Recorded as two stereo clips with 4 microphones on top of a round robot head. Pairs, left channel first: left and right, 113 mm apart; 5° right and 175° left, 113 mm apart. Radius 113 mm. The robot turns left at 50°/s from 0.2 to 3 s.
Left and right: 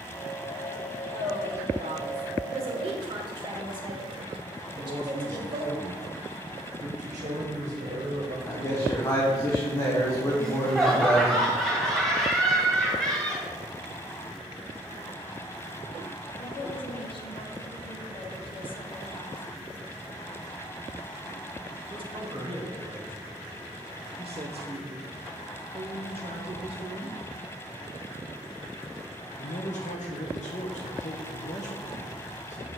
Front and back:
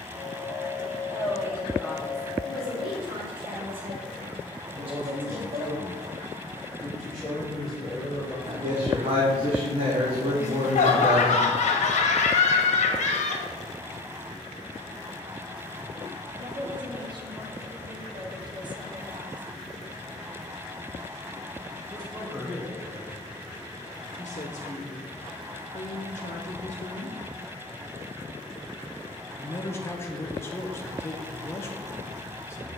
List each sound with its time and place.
1.1 s a woman speaking: 40° right, 3.5 m; by 2.3 s 100° right, 3.5 m
2.4 s a man speaking: 110° right, 2.5 m; by 5.8 s 135° right, 2.5 m
4.8 s a man speaking: 90° right, 1.1 m
8.4 s a man speaking: 150° left, 1.3 m
10.4 s laughter: 5° left, 1.6 m
16.4 s a woman speaking: 130° left, 1.5 m
21.9 s a man speaking: 130° right, 2 m
24.2 s a woman speaking: 40° right, 0.8 m
29.4 s a man speaking: 60° left, 1.1 m